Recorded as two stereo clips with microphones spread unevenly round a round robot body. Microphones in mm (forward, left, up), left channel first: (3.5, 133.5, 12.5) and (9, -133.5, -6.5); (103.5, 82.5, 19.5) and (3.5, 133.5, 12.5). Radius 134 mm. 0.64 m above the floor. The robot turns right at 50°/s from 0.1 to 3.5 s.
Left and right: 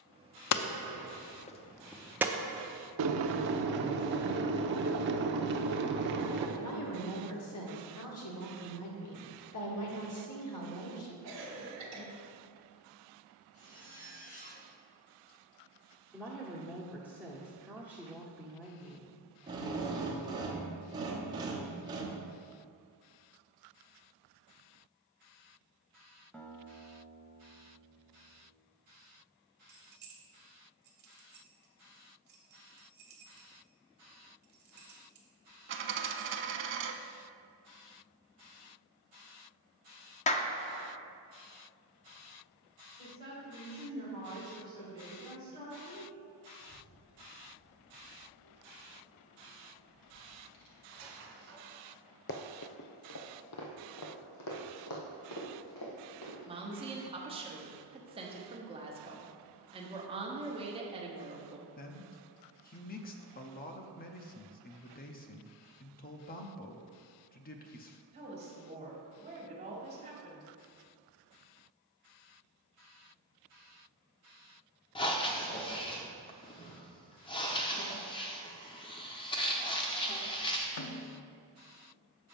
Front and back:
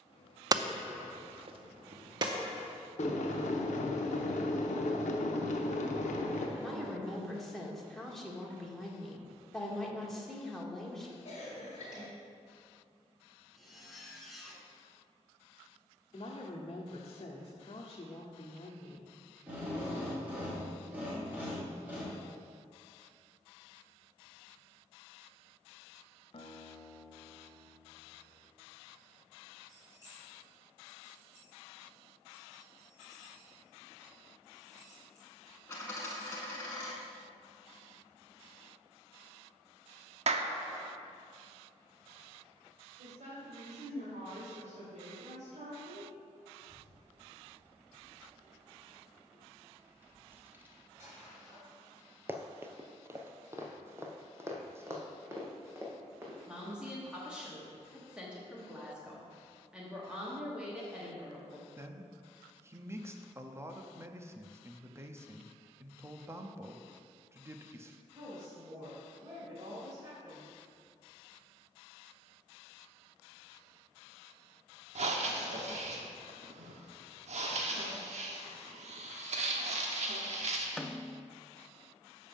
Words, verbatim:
I have remembered since how she won't remind me that I might not see how lame she And I have remembered since how she won't remind me Is that the reason your eyes were so big last Friday? Mounsey and Papa Shirley had sent it from Glasgow, and were on their way to Edinburgh. Then he mixed a lot of medicines in the basin and told Bumpo to dip his. Tell us more. Where did all this happen?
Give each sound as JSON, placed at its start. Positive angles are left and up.
{"t": 0.5, "sound": "hammering", "azimuth_deg": 110, "distance_m": 0.6}
{"t": 3.0, "sound": "boiling", "azimuth_deg": -65, "distance_m": 0.7}
{"t": 6.6, "sound": "a woman speaking", "azimuth_deg": 60, "distance_m": 1.8}
{"t": 11.2, "sound": "a cough", "azimuth_deg": -70, "distance_m": 1.6}
{"t": 13.5, "sound": "a zipper", "azimuth_deg": 60, "distance_m": 2.5}
{"t": 16.1, "sound": "a woman speaking", "azimuth_deg": 5, "distance_m": 1.3}
{"t": 19.5, "sound": "a drill", "azimuth_deg": -145, "distance_m": 1.4}
{"t": 26.3, "sound": "a guitar", "azimuth_deg": 10, "distance_m": 0.8}
{"t": 29.7, "sound": "keys jangling", "azimuth_deg": -140, "distance_m": 1.5}
{"t": 35.7, "sound": "a dropped coin", "azimuth_deg": -75, "distance_m": 0.6}
{"t": 40.3, "sound": "a clap", "azimuth_deg": 160, "distance_m": 0.6}
{"t": 43.0, "sound": "a woman speaking", "azimuth_deg": 155, "distance_m": 2.0}
{"t": 46.5, "sound": "a child speaking", "azimuth_deg": 85, "distance_m": 2.5}
{"t": 50.9, "sound": "a squeak", "azimuth_deg": -130, "distance_m": 1.4}
{"t": 52.3, "sound": "running footsteps", "azimuth_deg": 85, "distance_m": 0.8}
{"t": 56.5, "sound": "a woman speaking", "azimuth_deg": -135, "distance_m": 1.1}
{"t": 61.8, "sound": "a man speaking", "azimuth_deg": 120, "distance_m": 0.6}
{"t": 68.1, "sound": "a woman speaking", "azimuth_deg": -150, "distance_m": 1.8}
{"t": 75.0, "sound": "breathing", "azimuth_deg": 165, "distance_m": 0.7}
{"t": 80.8, "sound": "a snare drum", "azimuth_deg": 60, "distance_m": 0.5}